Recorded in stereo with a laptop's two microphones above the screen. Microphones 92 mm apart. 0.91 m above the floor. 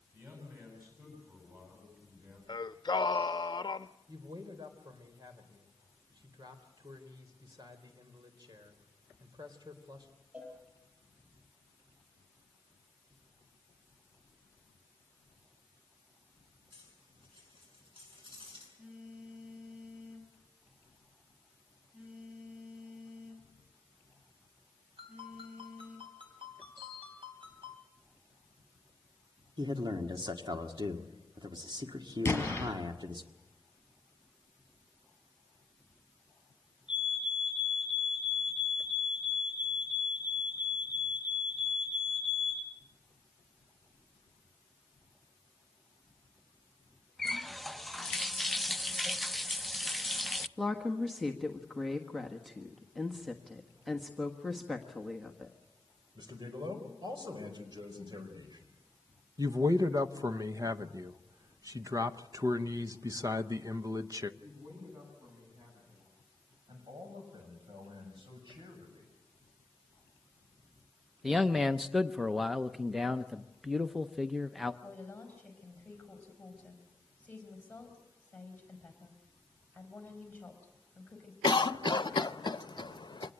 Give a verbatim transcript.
The young man stood for a while looking down. Oh, God! On... You've waited up for me, haven't you? She dropped to her knees beside the invalid chair and pressed her flushed... He had learned, as such fellows do, that there was a secret healing high after this. Larkham received it with grave gratitude and sipped it and spoke respectfully of it. Mister Bigelow also answered Joe's interrogation. You've waited up for me, haven't you? She dropped to her knees beside the invalid chair. You've waited up for me, haven't you? And all of them fell in so cheerily. The young man stood for a while looking down at the beautiful figure of Al. Boil a large chicken, three quarts of water, season with salt, sage, and pepper. Add one onion chopped and cook it.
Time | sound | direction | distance
0.1 | a man speaking | 35° right (ahead or behind) | 6.5 m
2.5 | singing | 55° left (ahead or behind) | 0.6 m
4.1 | a man speaking | 50° right (ahead or behind) | 3.5 m
10.3 | a cowbell | 15° right (ahead or behind) | 7.5 m
16.7 | cutlery clinking | 80° right | 7 m
18.8 | a phone buzzing | 10° right (ahead or behind) | 6 m
25.0 | a ringtone | 85° right | 3.5 m
26.8 | a bell | 85° right | 7 m
29.6 | a man speaking | 55° right (ahead or behind) | 1.6 m
32.2 | an explosion | 25° left (ahead or behind) | 4.5 m
36.9 | a fire alarm | 10° right (ahead or behind) | 5 m
47.2 | a running tap | 5° left (ahead or behind) | 0.6 m
50.6 | a woman speaking | centre (ahead or behind) | 1.5 m
56.1 | a man speaking | 55° right (ahead or behind) | 5 m
59.4 | a man speaking | 40° right (ahead or behind) | 0.8 m
64.4 | a man speaking | 55° right (ahead or behind) | 9.5 m
66.7 | a man speaking | 65° right (ahead or behind) | 6.5 m
71.2 | a man speaking | 5° right (ahead or behind) | 0.5 m
74.8 | a woman speaking | 20° left (ahead or behind) | 4.5 m
81.4 | a cough | 55° left (ahead or behind) | 0.8 m